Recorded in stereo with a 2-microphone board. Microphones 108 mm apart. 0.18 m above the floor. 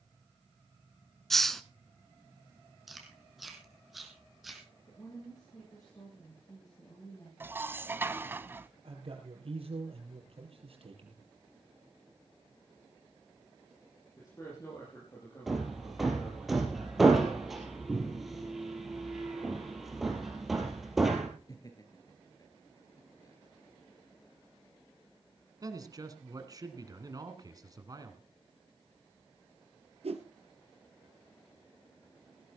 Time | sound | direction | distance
1.3 | a hiss | centre (ahead or behind) | 0.8 m
2.9 | chewing | centre (ahead or behind) | 2.5 m
4.9 | a woman speaking | 35° left (ahead or behind) | 8 m
7.4 | dishes clattering | 20° right (ahead or behind) | 0.7 m
8.8 | a man speaking | 60° right (ahead or behind) | 5 m
14.2 | a man speaking | 30° left (ahead or behind) | 8 m
15.5 | hammering | centre (ahead or behind) | 3.5 m
21.5 | laughter | 35° left (ahead or behind) | 3 m
25.6 | a man speaking | 35° right (ahead or behind) | 2 m
30.0 | a whoosh | 70° right (ahead or behind) | 2 m